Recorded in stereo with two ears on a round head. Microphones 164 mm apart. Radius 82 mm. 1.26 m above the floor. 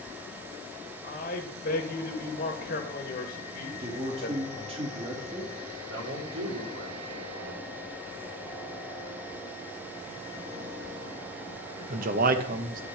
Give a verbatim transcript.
I beg you to be more careful in your speech. The words too, too dreadful? That won't do, Ruben. When July comes,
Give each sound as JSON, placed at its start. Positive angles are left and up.
{"t": 1.0, "sound": "a man speaking", "side_deg": 45, "distance_m": 1.5}
{"t": 3.8, "sound": "a man speaking", "side_deg": -30, "distance_m": 2.5}
{"t": 5.9, "sound": "a man speaking", "side_deg": -75, "distance_m": 3.5}
{"t": 11.9, "sound": "a man speaking", "side_deg": -45, "distance_m": 1.0}